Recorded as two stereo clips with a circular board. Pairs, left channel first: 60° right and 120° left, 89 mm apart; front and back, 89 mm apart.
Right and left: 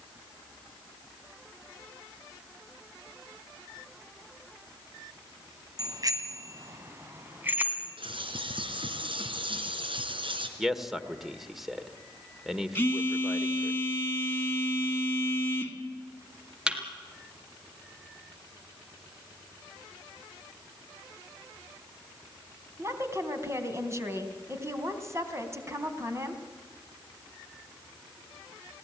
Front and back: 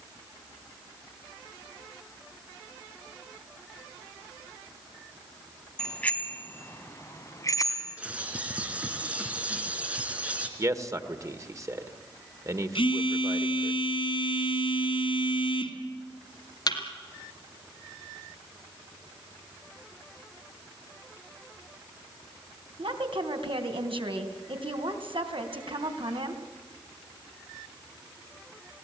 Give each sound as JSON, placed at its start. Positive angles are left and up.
{"t": 5.8, "sound": "a bicycle bell", "azimuth_deg": 80, "distance_m": 2.5}
{"t": 8.0, "sound": "a bird", "azimuth_deg": 105, "distance_m": 2.5}
{"t": 10.6, "sound": "a man speaking", "azimuth_deg": -155, "distance_m": 1.7}
{"t": 12.8, "sound": "a phone buzzing", "azimuth_deg": 5, "distance_m": 2.5}
{"t": 16.7, "sound": "a thud", "azimuth_deg": 40, "distance_m": 3.0}
{"t": 22.8, "sound": "a woman speaking", "azimuth_deg": 175, "distance_m": 3.0}